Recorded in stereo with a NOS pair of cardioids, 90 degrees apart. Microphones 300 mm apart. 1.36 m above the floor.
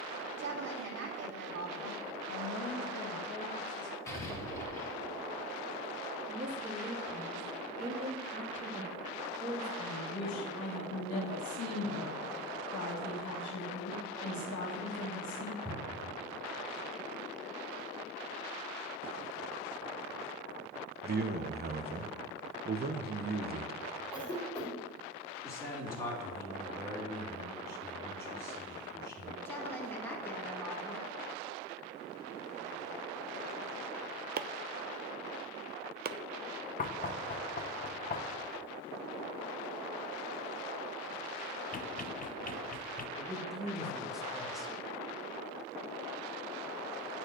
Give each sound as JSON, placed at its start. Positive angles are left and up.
{"t": 0.4, "sound": "a woman speaking", "azimuth_deg": -60, "distance_m": 2.5}
{"t": 2.3, "sound": "a woman speaking", "azimuth_deg": 50, "distance_m": 2.0}
{"t": 4.1, "sound": "an explosion", "azimuth_deg": 10, "distance_m": 2.5}
{"t": 6.3, "sound": "a woman speaking", "azimuth_deg": -25, "distance_m": 2.0}
{"t": 9.8, "sound": "a woman speaking", "azimuth_deg": 65, "distance_m": 1.7}
{"t": 15.7, "sound": "a cupboard door", "azimuth_deg": 5, "distance_m": 3.5}
{"t": 21.0, "sound": "a man speaking", "azimuth_deg": -35, "distance_m": 0.9}
{"t": 24.1, "sound": "a cough", "azimuth_deg": 10, "distance_m": 3.5}
{"t": 25.4, "sound": "a man speaking", "azimuth_deg": 10, "distance_m": 3.0}
{"t": 29.4, "sound": "a woman speaking", "azimuth_deg": 5, "distance_m": 2.5}
{"t": 34.4, "sound": "chopping", "azimuth_deg": -30, "distance_m": 0.6}
{"t": 36.8, "sound": "knocking", "azimuth_deg": 30, "distance_m": 0.7}
{"t": 43.2, "sound": "a man speaking", "azimuth_deg": 0, "distance_m": 1.6}